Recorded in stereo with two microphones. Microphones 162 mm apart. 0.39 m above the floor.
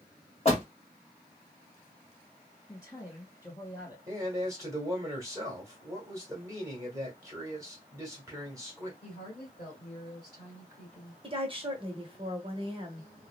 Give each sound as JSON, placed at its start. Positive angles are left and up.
{"t": 0.5, "sound": "a door slam", "side_deg": 35, "distance_m": 1.3}
{"t": 2.7, "sound": "a woman speaking", "side_deg": 20, "distance_m": 2.0}
{"t": 4.1, "sound": "a man speaking", "side_deg": -20, "distance_m": 1.3}
{"t": 9.0, "sound": "a woman speaking", "side_deg": 40, "distance_m": 1.8}
{"t": 11.2, "sound": "a woman speaking", "side_deg": -35, "distance_m": 0.9}